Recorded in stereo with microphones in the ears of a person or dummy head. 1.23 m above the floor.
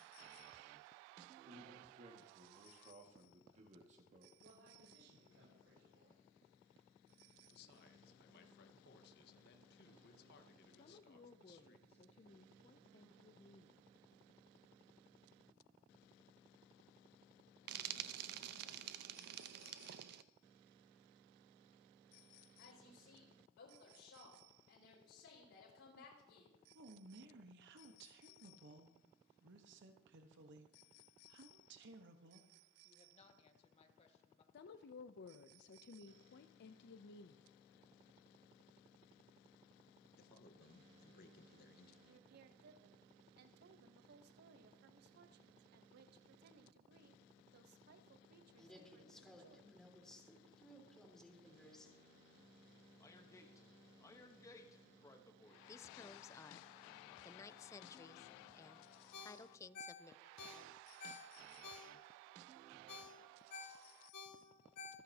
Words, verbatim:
Most often the pivots about. Well, by position become critical. Besides, I might fret horses, and then too, it's hard to get a good start from the street. As you see, both are shot, and they're the same that have come back again. Oh, Mary, how terrible! Ruth said pitifully. How terrible. You have not answered my question about... Some of your words are to me quite empty of meaning. They followed them and break into their interview. They appeared thither and told them the whole story of her misfortunes, at which, pretending to grieve, those spiteful creatures... The impudent Scarlet Pimpernel would slip through clumsy fingers. Iron Gate! Iron Gate! Cried the voice. These homes are the Night Sentries and Tidal Kings of Nick.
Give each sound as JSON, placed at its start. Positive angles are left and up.
{"t": 1.4, "sound": "a man speaking", "side_deg": -40, "distance_m": 1.9}
{"t": 4.4, "sound": "a man speaking", "side_deg": -80, "distance_m": 7.5}
{"t": 7.5, "sound": "a man speaking", "side_deg": 55, "distance_m": 1.5}
{"t": 10.8, "sound": "a woman speaking", "side_deg": 35, "distance_m": 0.6}
{"t": 17.7, "sound": "frying", "side_deg": -50, "distance_m": 0.5}
{"t": 22.6, "sound": "a woman speaking", "side_deg": 70, "distance_m": 5.0}
{"t": 26.8, "sound": "a woman speaking", "side_deg": -70, "distance_m": 1.3}
{"t": 32.8, "sound": "a woman speaking", "side_deg": 40, "distance_m": 1.8}
{"t": 34.5, "sound": "a woman speaking", "side_deg": 65, "distance_m": 0.6}
{"t": 40.2, "sound": "a man speaking", "side_deg": 55, "distance_m": 1.2}
{"t": 42.0, "sound": "a woman speaking", "side_deg": -60, "distance_m": 1.0}
{"t": 48.6, "sound": "a woman speaking", "side_deg": 0, "distance_m": 4.0}
{"t": 53.0, "sound": "a man speaking", "side_deg": 15, "distance_m": 1.2}
{"t": 55.7, "sound": "a woman speaking", "side_deg": 15, "distance_m": 0.6}
{"t": 59.1, "sound": "a ringtone", "side_deg": 60, "distance_m": 1.8}